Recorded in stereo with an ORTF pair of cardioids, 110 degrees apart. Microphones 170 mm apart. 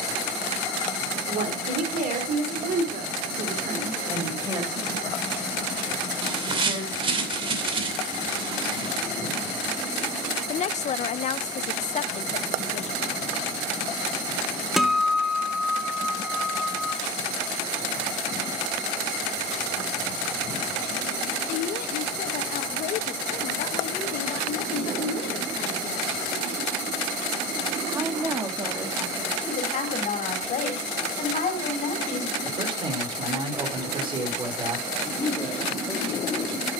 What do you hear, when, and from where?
1.3 s a woman speaking: 55° right, 3.5 m
4.1 s a woman speaking: 20° right, 6 m
6.2 s a bird: 30° right, 2.5 m
10.5 s a woman speaking: 45° left, 0.7 m
14.8 s a guitar: straight ahead, 1.3 m
21.5 s a woman speaking: 60° left, 1.7 m
27.9 s a woman speaking: 20° right, 2 m
29.4 s a woman speaking: 50° left, 4 m
32.5 s a man speaking: 30° right, 4.5 m
35.0 s a man speaking: 20° left, 2.0 m